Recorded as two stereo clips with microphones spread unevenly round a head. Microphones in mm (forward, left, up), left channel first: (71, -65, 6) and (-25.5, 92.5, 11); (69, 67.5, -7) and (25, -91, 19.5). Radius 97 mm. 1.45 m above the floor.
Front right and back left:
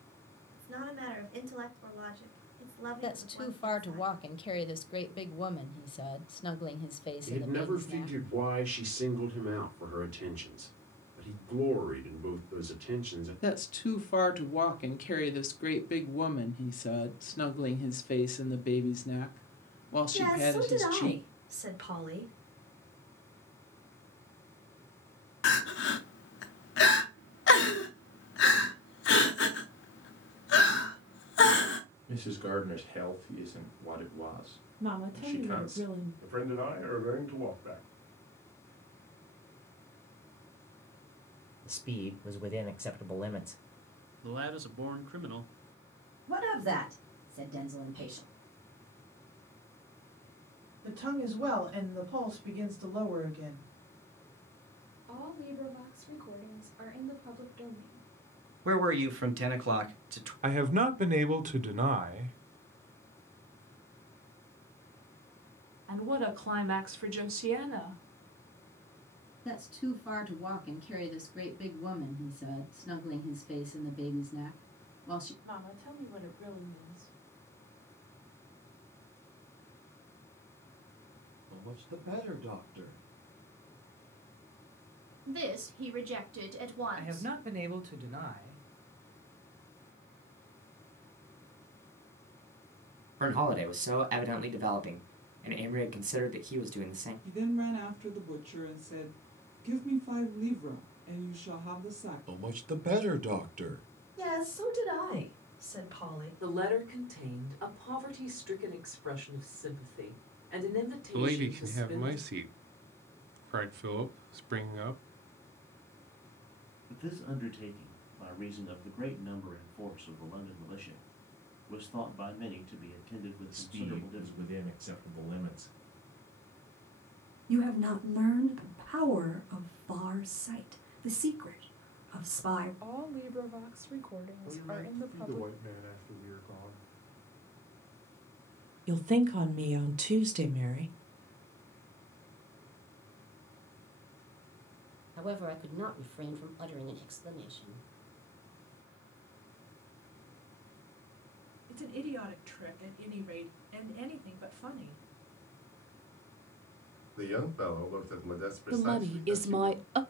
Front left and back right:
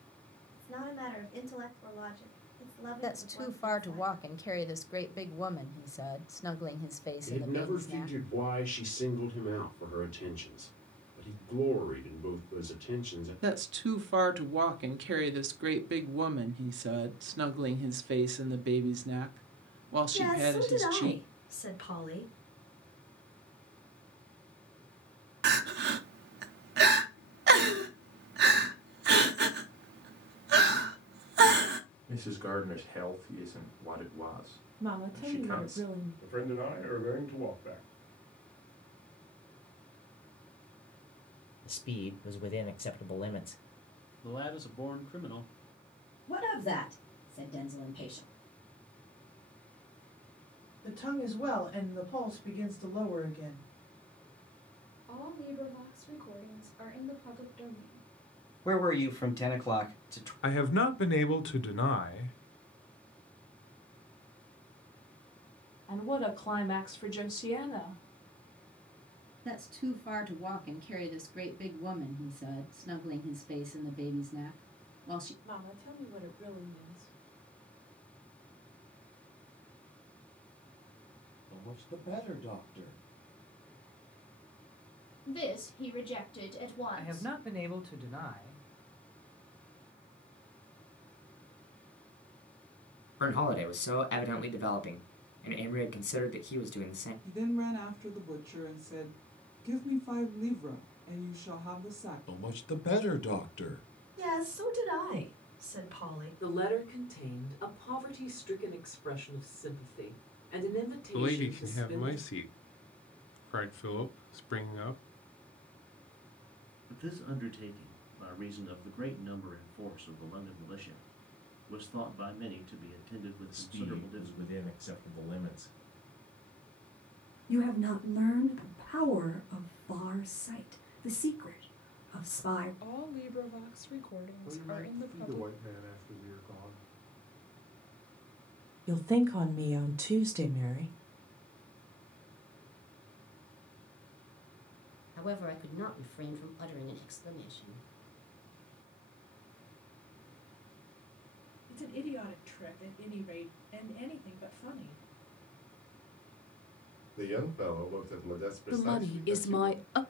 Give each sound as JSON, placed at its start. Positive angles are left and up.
{"t": 0.5, "sound": "a woman speaking", "azimuth_deg": 150, "distance_m": 1.2}
{"t": 3.0, "sound": "a woman speaking", "azimuth_deg": 0, "distance_m": 0.6}
{"t": 7.3, "sound": "a man speaking", "azimuth_deg": 130, "distance_m": 3.0}
{"t": 13.4, "sound": "a woman speaking", "azimuth_deg": -105, "distance_m": 0.7}
{"t": 20.1, "sound": "a woman speaking", "azimuth_deg": 95, "distance_m": 1.6}
{"t": 25.4, "sound": "crying", "azimuth_deg": -85, "distance_m": 0.5}
{"t": 32.1, "sound": "a man speaking", "azimuth_deg": 180, "distance_m": 1.8}
{"t": 34.8, "sound": "a woman speaking", "azimuth_deg": 180, "distance_m": 0.7}
{"t": 36.2, "sound": "a man speaking", "azimuth_deg": 115, "distance_m": 2.5}
{"t": 41.6, "sound": "a man speaking", "azimuth_deg": 40, "distance_m": 0.5}
{"t": 44.2, "sound": "a man speaking", "azimuth_deg": 145, "distance_m": 0.7}
{"t": 46.3, "sound": "a woman speaking", "azimuth_deg": 135, "distance_m": 1.2}
{"t": 50.8, "sound": "a woman speaking", "azimuth_deg": 120, "distance_m": 2.0}
{"t": 55.1, "sound": "a woman speaking", "azimuth_deg": 160, "distance_m": 2.5}
{"t": 58.6, "sound": "a man speaking", "azimuth_deg": 150, "distance_m": 0.8}
{"t": 60.4, "sound": "a man speaking", "azimuth_deg": 75, "distance_m": 0.7}
{"t": 65.9, "sound": "a woman speaking", "azimuth_deg": 145, "distance_m": 1.2}
{"t": 69.5, "sound": "a woman speaking", "azimuth_deg": -155, "distance_m": 2.5}
{"t": 75.4, "sound": "a woman speaking", "azimuth_deg": 135, "distance_m": 3.5}
{"t": 81.5, "sound": "a man speaking", "azimuth_deg": 135, "distance_m": 0.9}
{"t": 85.3, "sound": "a woman speaking", "azimuth_deg": 140, "distance_m": 0.9}
{"t": 87.0, "sound": "a man speaking", "azimuth_deg": 170, "distance_m": 0.8}
{"t": 93.2, "sound": "a man speaking", "azimuth_deg": 75, "distance_m": 1.4}
{"t": 97.2, "sound": "a woman speaking", "azimuth_deg": 180, "distance_m": 1.9}
{"t": 102.3, "sound": "a man speaking", "azimuth_deg": 75, "distance_m": 0.8}
{"t": 104.2, "sound": "a woman speaking", "azimuth_deg": -165, "distance_m": 2.5}
{"t": 106.4, "sound": "a woman speaking", "azimuth_deg": 135, "distance_m": 3.5}
{"t": 111.1, "sound": "a man speaking", "azimuth_deg": 90, "distance_m": 0.6}
{"t": 116.9, "sound": "a man speaking", "azimuth_deg": -155, "distance_m": 2.0}
{"t": 123.5, "sound": "a man speaking", "azimuth_deg": 80, "distance_m": 1.8}
{"t": 127.5, "sound": "a woman speaking", "azimuth_deg": 110, "distance_m": 0.9}
{"t": 132.8, "sound": "a woman speaking", "azimuth_deg": 45, "distance_m": 0.6}
{"t": 134.4, "sound": "a man speaking", "azimuth_deg": 175, "distance_m": 1.5}
{"t": 138.9, "sound": "a woman speaking", "azimuth_deg": 175, "distance_m": 0.6}
{"t": 145.2, "sound": "a woman speaking", "azimuth_deg": 65, "distance_m": 0.8}
{"t": 151.7, "sound": "a woman speaking", "azimuth_deg": 130, "distance_m": 1.1}
{"t": 157.2, "sound": "a man speaking", "azimuth_deg": 130, "distance_m": 3.5}
{"t": 158.7, "sound": "a woman speaking", "azimuth_deg": 65, "distance_m": 0.5}